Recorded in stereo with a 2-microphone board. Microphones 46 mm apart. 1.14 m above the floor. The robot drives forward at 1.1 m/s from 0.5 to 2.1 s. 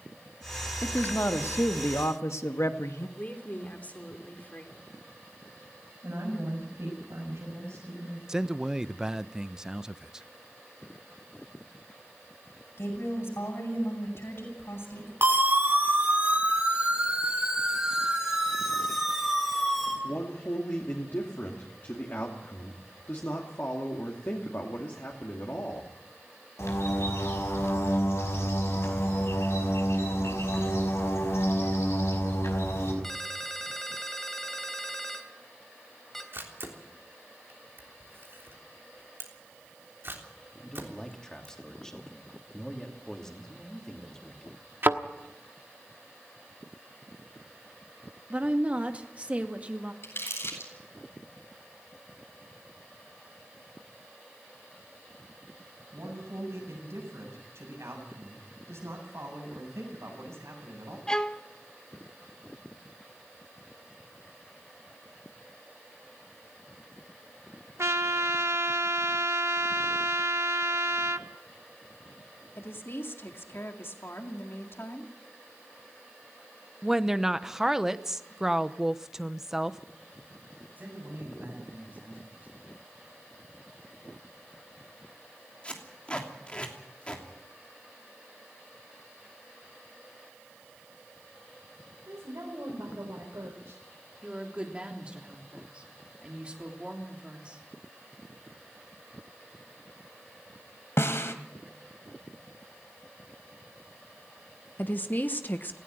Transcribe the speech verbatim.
This does not assume the office of representative. Leave me absolutely free. And I'm going to keep finding this. Send away the bad things out of it. Gabriel is already among the turgid prostate. One wholly indifferent to the outcome does not follow or think about what is happening at all. I don't like traps that are children, nor yet poisons or anything that is wicked. But I'm not. Say what you like. One wholly indifferent to the outcome does not follow or think about what is happening at all. A disease takes care of his farm in the meantime. When they're not harlots, growled Wolf to himself. You are a good man, Mister Halifax, and you spoke warmly for us. A disease takes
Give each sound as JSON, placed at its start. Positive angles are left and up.
{"t": 0.8, "sound": "a man speaking", "side_deg": 40, "distance_m": 1.8}
{"t": 3.2, "sound": "a woman speaking", "side_deg": 35, "distance_m": 2.5}
{"t": 6.0, "sound": "a woman speaking", "side_deg": -70, "distance_m": 6.0}
{"t": 8.3, "sound": "a man speaking", "side_deg": -15, "distance_m": 0.6}
{"t": 12.8, "sound": "a woman speaking", "side_deg": 60, "distance_m": 9.0}
{"t": 15.2, "sound": "a siren", "side_deg": -45, "distance_m": 4.0}
{"t": 20.0, "sound": "a man speaking", "side_deg": 55, "distance_m": 2.5}
{"t": 26.6, "sound": "a bird", "side_deg": 70, "distance_m": 5.5}
{"t": 33.0, "sound": "a ringtone", "side_deg": 10, "distance_m": 2.5}
{"t": 36.3, "sound": "a camera shutter", "side_deg": -55, "distance_m": 3.5}
{"t": 40.5, "sound": "a man speaking", "side_deg": 10, "distance_m": 2.5}
{"t": 44.8, "sound": "a thud", "side_deg": -50, "distance_m": 1.1}
{"t": 48.3, "sound": "a woman speaking", "side_deg": -30, "distance_m": 1.7}
{"t": 50.0, "sound": "crumpling", "side_deg": 60, "distance_m": 8.0}
{"t": 55.9, "sound": "a man speaking", "side_deg": -75, "distance_m": 8.0}
{"t": 61.1, "sound": "a violin", "side_deg": 15, "distance_m": 0.7}
{"t": 67.8, "sound": "a trumpet", "side_deg": -75, "distance_m": 1.0}
{"t": 72.6, "sound": "a woman speaking", "side_deg": 55, "distance_m": 2.0}
{"t": 76.8, "sound": "a woman speaking", "side_deg": -10, "distance_m": 0.8}
{"t": 80.8, "sound": "a man speaking", "side_deg": -35, "distance_m": 9.0}
{"t": 85.6, "sound": "tape being pulled", "side_deg": 25, "distance_m": 3.0}
{"t": 92.1, "sound": "a woman speaking", "side_deg": -85, "distance_m": 4.5}
{"t": 94.2, "sound": "a woman speaking", "side_deg": -25, "distance_m": 3.0}
{"t": 101.0, "sound": "a snare drum", "side_deg": 65, "distance_m": 1.8}
{"t": 104.8, "sound": "a woman speaking", "side_deg": 45, "distance_m": 0.9}